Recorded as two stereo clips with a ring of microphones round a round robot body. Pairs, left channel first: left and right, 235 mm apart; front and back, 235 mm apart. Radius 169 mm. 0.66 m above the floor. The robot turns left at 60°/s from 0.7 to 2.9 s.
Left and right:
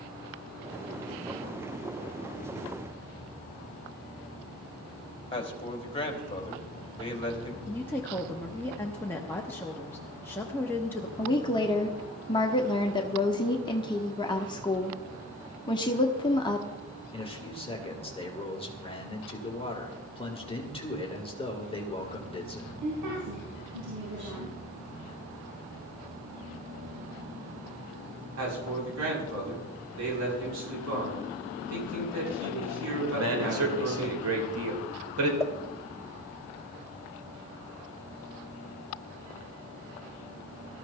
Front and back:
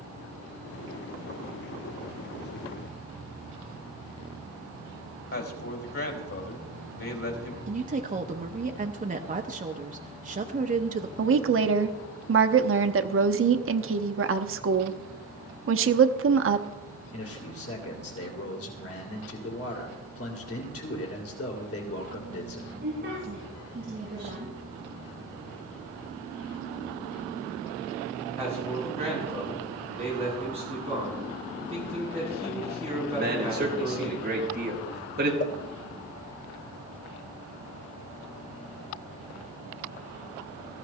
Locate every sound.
5.3 s a man speaking: 25° left, 4 m
7.7 s a woman speaking: 165° left, 0.9 m
11.2 s a woman speaking: 160° left, 1.1 m
17.1 s a man speaking: 25° left, 2.5 m
22.8 s a woman speaking: 115° right, 6 m
28.4 s a man speaking: 85° right, 6 m
33.1 s a man speaking: 120° right, 3 m
35.4 s a pop: 10° left, 1.2 m